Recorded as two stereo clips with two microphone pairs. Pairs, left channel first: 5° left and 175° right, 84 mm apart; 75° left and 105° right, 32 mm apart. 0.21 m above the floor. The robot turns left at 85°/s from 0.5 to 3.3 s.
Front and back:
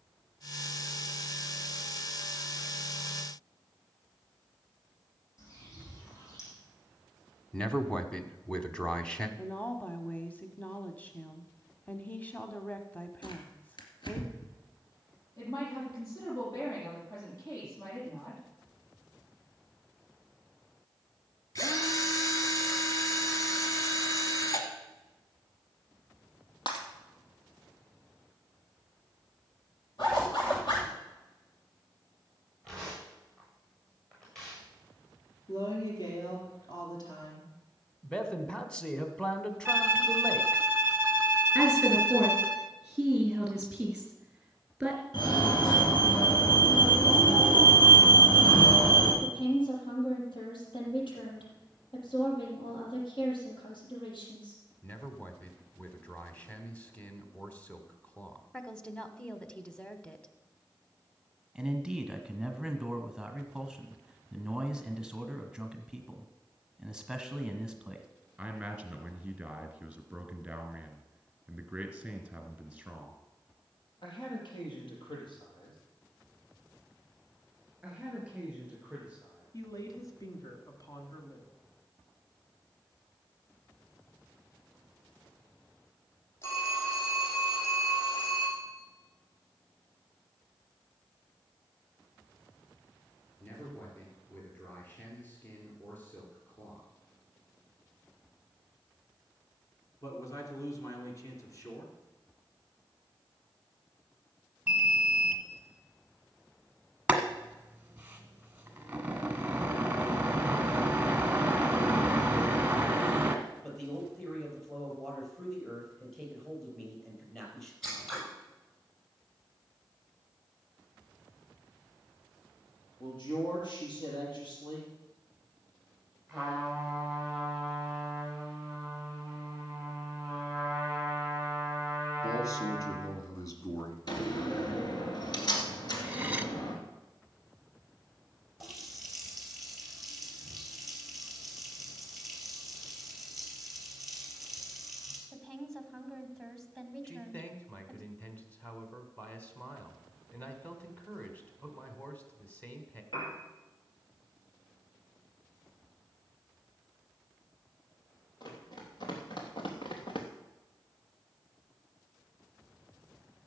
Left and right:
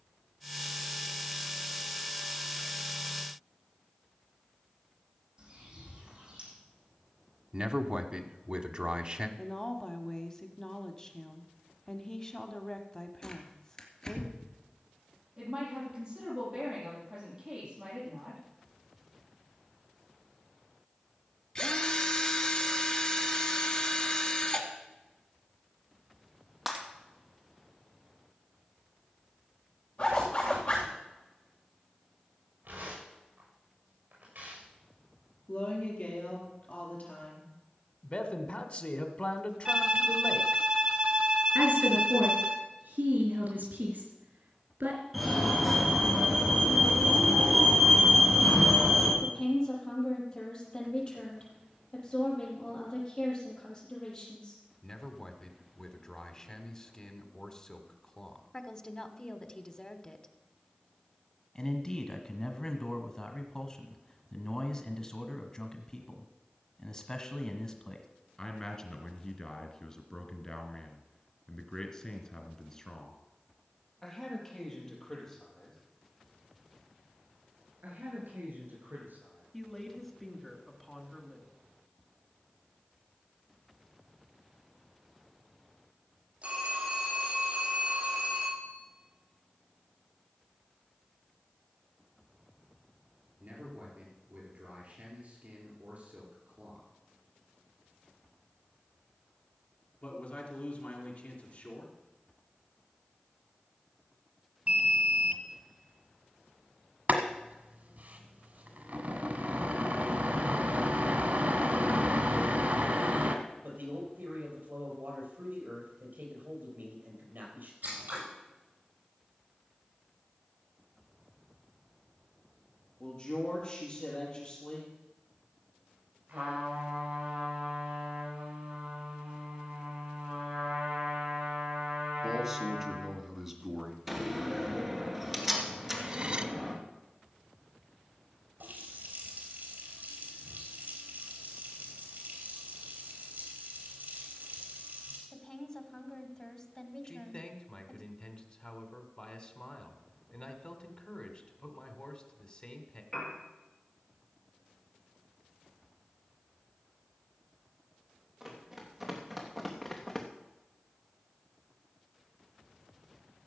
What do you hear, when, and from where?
5.4 s a bird: 45° right, 7 m
7.5 s a man speaking: 70° right, 1.1 m
9.4 s a woman speaking: 45° left, 1.0 m
13.2 s tearing paper: 10° left, 2.0 m
15.4 s a woman speaking: 40° right, 7.5 m
21.6 s a drill: 30° left, 1.6 m
26.7 s breaking glass: 15° right, 2.5 m
30.0 s a zipper: 25° left, 7.5 m
32.6 s tearing paper: 80° right, 7.5 m
35.5 s a woman speaking: 35° left, 4.5 m
38.0 s a man speaking: 80° left, 1.2 m
39.6 s a violin: 130° right, 1.3 m
41.5 s a woman speaking: 100° right, 4.5 m
45.1 s a fire alarm: 15° right, 4.5 m
49.2 s a woman speaking: 15° left, 5.5 m
54.8 s a man speaking: 50° left, 1.5 m
58.5 s a woman speaking: 70° left, 1.1 m
61.5 s a man speaking: 115° left, 1.4 m
68.4 s a man speaking: 115° left, 1.7 m
74.0 s a man speaking: 5° left, 4.5 m
77.8 s a man speaking: 95° right, 8.5 m
79.5 s a woman speaking: straight ahead, 2 m
86.4 s a phone ringing: 55° right, 6 m
93.4 s a man speaking: 60° right, 3.5 m
100.0 s a man speaking: 45° left, 3 m
104.7 s an alarm: 115° right, 1.5 m
107.1 s boiling: 110° right, 1.6 m
113.6 s a man speaking: 80° right, 5.5 m
117.8 s scissors: 80° right, 7 m
123.0 s a man speaking: 15° left, 6.5 m
126.3 s a trumpet: 80° right, 9 m
132.2 s a man speaking: 25° right, 2.5 m
134.1 s a door slam: 20° right, 2 m
136.0 s cutlery clinking: 125° right, 0.7 m
138.6 s a running tap: 90° right, 3 m
145.3 s a woman speaking: 95° left, 1.7 m
147.0 s a man speaking: 60° left, 1.7 m
153.1 s a piano: 10° left, 4.5 m
158.4 s running footsteps: 25° right, 4 m; by 160.3 s 5° left, 1.9 m